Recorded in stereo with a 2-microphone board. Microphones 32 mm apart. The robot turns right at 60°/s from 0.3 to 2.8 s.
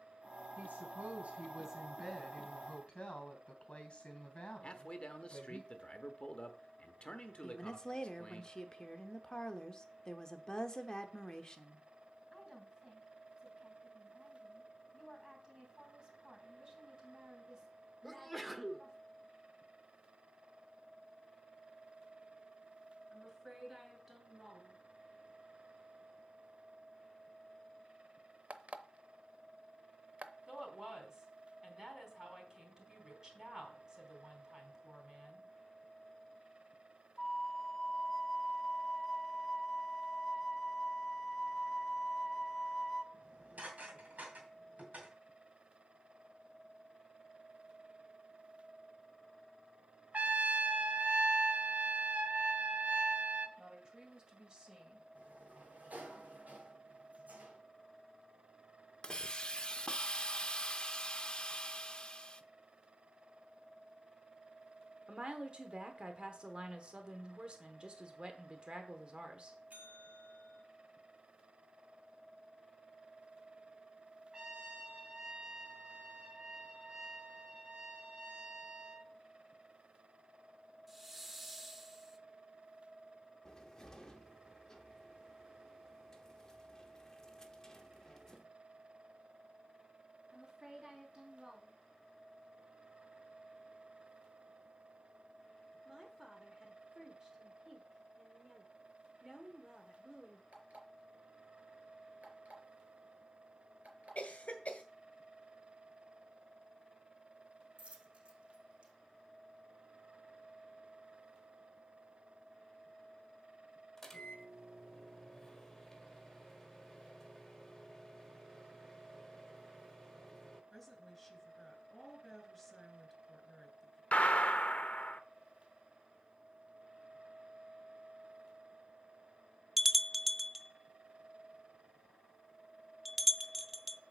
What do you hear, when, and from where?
0.6 s a woman speaking: 95° right, 2.5 m; by 5.6 s 40° left, 2.5 m
4.6 s a man speaking: 40° left (ahead or behind), 0.9 m
7.4 s a woman speaking: 25° left (ahead or behind), 0.8 m
12.3 s a woman speaking: 25° right (ahead or behind), 3.5 m
18.0 s a sneeze: centre (ahead or behind), 0.9 m
23.1 s a woman speaking: 10° right (ahead or behind), 4.5 m
28.5 s an alarm clock: 55° right (ahead or behind), 0.6 m
30.5 s a woman speaking: 20° right (ahead or behind), 3.5 m
37.2 s a flute: 10° left (ahead or behind), 1.3 m
43.1 s dishes clattering: 60° right (ahead or behind), 2 m
50.1 s a trumpet: 60° right (ahead or behind), 0.7 m
53.6 s a woman speaking: 25° right (ahead or behind), 2 m
55.1 s a sliding door: 65° right (ahead or behind), 3 m
59.0 s a hiss: 30° left (ahead or behind), 0.5 m
65.1 s a woman speaking: 35° right (ahead or behind), 1.1 m
69.7 s a bell: 55° right (ahead or behind), 2 m
74.3 s a trumpet: 25° right (ahead or behind), 2 m
80.9 s a hiss: 5° right (ahead or behind), 0.7 m
83.5 s a cupboard door: 20° left (ahead or behind), 1.0 m
90.3 s a woman speaking: 20° right (ahead or behind), 4 m
95.8 s a woman speaking: 20° right (ahead or behind), 1.1 m
100.5 s an alarm clock: 55° right (ahead or behind), 3.5 m
104.2 s a cough: 45° left (ahead or behind), 1.5 m
107.8 s a dropped coin: 40° right (ahead or behind), 5 m
114.0 s a microwave: 15° left (ahead or behind), 1.5 m
120.7 s a woman speaking: 5° left (ahead or behind), 2.5 m
124.1 s a gunshot: 50° left (ahead or behind), 0.6 m
129.8 s a bell: 5° right (ahead or behind), 0.5 m